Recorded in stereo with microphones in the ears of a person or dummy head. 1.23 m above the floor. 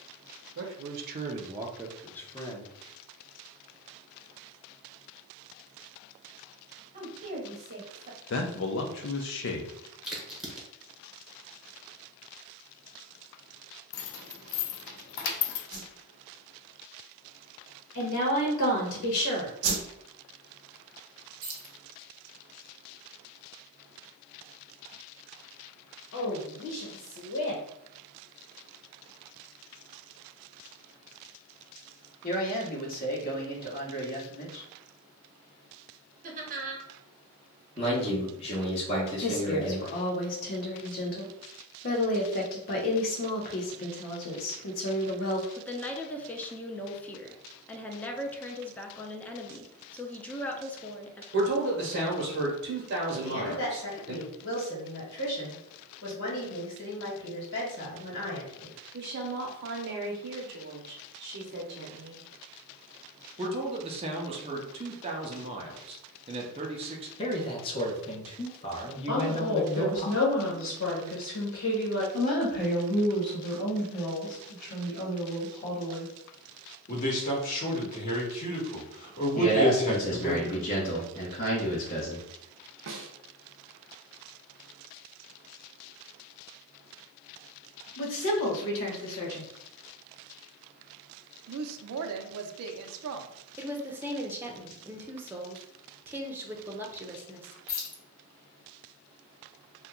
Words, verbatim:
Rose turned and walked up to his friend. How dare you say such? That voluptuous shape. And now I am gone, to be sure. Oh, we should swim. Here I am, he would say, going into Andrei Yefimych. Mind you, Julius wagged his, his finger at him. His spirits were always tender and gentle, readily affected by any small piece of intelligence concerning the wealth. But the Knight of the Fish knew no fear, and had never turned his back on an enemy, so he drew out his horn and... We're told that the sound was heard two thousand miles. Yeah, that's right. And Wilson, the electrician, was one evening sitting by Peter's bedside when I entered. You shall not find Mary here, George, she said gently. We're told that the sound was heard two thousand miles, and at thirty-six... Carry that sort of thing too far. You went up the there was no one of the Spartacus whom Katie liked. The Lenape are rulers of their own hills, returned the underworld haughtily. Would they stop short at the hairy cuticle, or would yeah, they attack Princess Mary to be gentle and kind to his cousin? With symbols, returned the surgeon. Bruce Morden was big and strong. It was the same enchantment in two souls, tinged with voluptuousness.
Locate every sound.
0.6 s a man speaking: 70° right (ahead or behind), 0.7 m; by 2.7 s 30° left (ahead or behind), 0.9 m
6.9 s a woman speaking: 35° right (ahead or behind), 0.8 m
8.3 s a man speaking: 60° left (ahead or behind), 0.5 m
10.0 s a crack: 5° left (ahead or behind), 0.9 m
13.9 s keys jangling: 55° left (ahead or behind), 0.6 m
15.7 s a whoosh: 55° left (ahead or behind), 1.3 m
17.9 s a woman speaking: 80° left, 1.2 m
19.6 s a whoosh: 75° right (ahead or behind), 0.8 m
21.4 s keys jangling: 50° right (ahead or behind), 0.6 m
26.1 s a woman speaking: 80° left, 1.0 m
32.2 s a man speaking: 50° left (ahead or behind), 1.4 m
36.2 s laughter: 35° right (ahead or behind), 0.8 m
37.8 s a man speaking: 35° left (ahead or behind), 1.2 m
39.2 s a woman speaking: 45° left (ahead or behind), 0.7 m
45.6 s a woman speaking: 15° left (ahead or behind), 0.5 m
51.3 s a man speaking: 50° right (ahead or behind), 0.9 m
53.1 s a woman speaking: 65° left (ahead or behind), 1.7 m
58.9 s a woman speaking: 50° right (ahead or behind), 0.8 m
63.4 s a man speaking: 25° right (ahead or behind), 0.6 m
67.2 s a man speaking: 35° left (ahead or behind), 0.9 m
69.1 s a woman speaking: 75° left (ahead or behind), 1.0 m
72.1 s a woman speaking: 40° left (ahead or behind), 1.0 m
76.9 s a man speaking: 50° left (ahead or behind), 1.4 m
79.3 s a man speaking: 50° left (ahead or behind), 1.0 m
82.9 s a snare drum: 60° right (ahead or behind), 0.7 m
88.0 s a woman speaking: 75° left (ahead or behind), 1.0 m
91.5 s a woman speaking: 70° right (ahead or behind), 0.6 m
93.6 s a woman speaking: 10° right (ahead or behind), 0.7 m
97.7 s keys jangling: 20° left (ahead or behind), 1.3 m